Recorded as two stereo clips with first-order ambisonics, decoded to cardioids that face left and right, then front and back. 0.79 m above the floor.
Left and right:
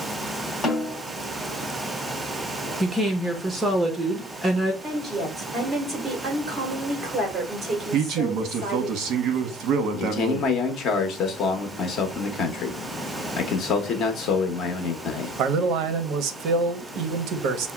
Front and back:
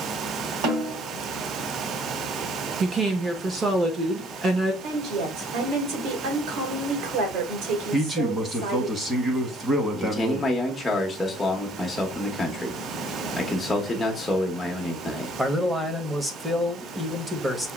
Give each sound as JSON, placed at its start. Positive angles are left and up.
{"t": 0.6, "sound": "a snare drum", "azimuth_deg": 170, "distance_m": 1.6}
{"t": 2.8, "sound": "a woman speaking", "azimuth_deg": -145, "distance_m": 0.9}
{"t": 4.8, "sound": "a woman speaking", "azimuth_deg": -160, "distance_m": 2.5}
{"t": 7.9, "sound": "a man speaking", "azimuth_deg": -115, "distance_m": 1.0}
{"t": 9.9, "sound": "a man speaking", "azimuth_deg": 80, "distance_m": 1.0}
{"t": 15.4, "sound": "a man speaking", "azimuth_deg": -100, "distance_m": 0.6}